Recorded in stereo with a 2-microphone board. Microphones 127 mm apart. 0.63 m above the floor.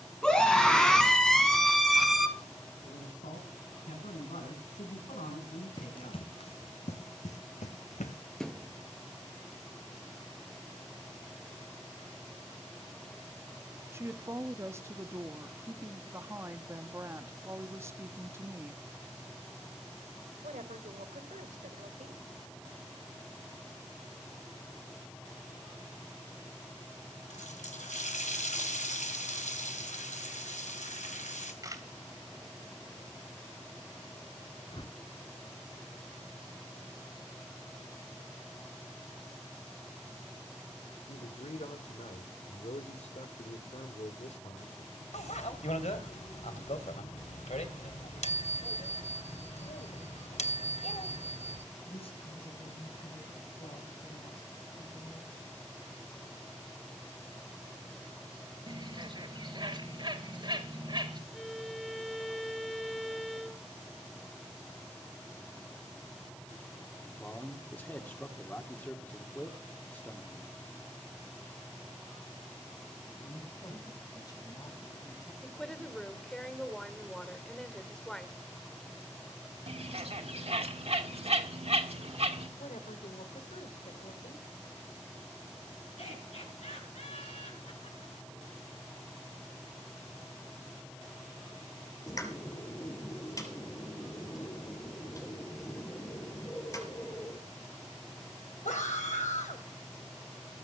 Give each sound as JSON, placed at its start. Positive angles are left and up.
{"t": 0.2, "sound": "a scream", "side_deg": 5, "distance_m": 6.5}
{"t": 2.8, "sound": "a man speaking", "side_deg": 80, "distance_m": 6.0}
{"t": 5.8, "sound": "running footsteps", "side_deg": 40, "distance_m": 1.5}
{"t": 8.4, "sound": "a thud", "side_deg": 5, "distance_m": 1.7}
{"t": 13.9, "sound": "a woman speaking", "side_deg": -20, "distance_m": 0.8}
{"t": 20.4, "sound": "a woman speaking", "side_deg": -75, "distance_m": 2.5}
{"t": 27.3, "sound": "a running tap", "side_deg": 75, "distance_m": 3.0}
{"t": 31.6, "sound": "a camera shutter", "side_deg": -30, "distance_m": 2.5}
{"t": 34.7, "sound": "a whoosh", "side_deg": 40, "distance_m": 1.5}
{"t": 41.1, "sound": "a man speaking", "side_deg": 65, "distance_m": 1.8}
{"t": 45.1, "sound": "a bicycle bell", "side_deg": 65, "distance_m": 2.5}
{"t": 51.9, "sound": "a woman speaking", "side_deg": 50, "distance_m": 4.5}
{"t": 58.7, "sound": "a bird", "side_deg": -35, "distance_m": 1.7}
{"t": 61.3, "sound": "a violin", "side_deg": 0, "distance_m": 0.8}
{"t": 67.0, "sound": "a man speaking", "side_deg": 15, "distance_m": 1.7}
{"t": 73.2, "sound": "a man speaking", "side_deg": 30, "distance_m": 4.0}
{"t": 75.4, "sound": "a woman speaking", "side_deg": 5, "distance_m": 2.0}
{"t": 79.7, "sound": "a bird", "side_deg": -55, "distance_m": 1.9}
{"t": 82.6, "sound": "a woman speaking", "side_deg": 70, "distance_m": 2.5}
{"t": 86.0, "sound": "laughter", "side_deg": 60, "distance_m": 7.5}
{"t": 92.1, "sound": "a pop", "side_deg": 25, "distance_m": 3.5}
{"t": 98.7, "sound": "a scream", "side_deg": 75, "distance_m": 3.0}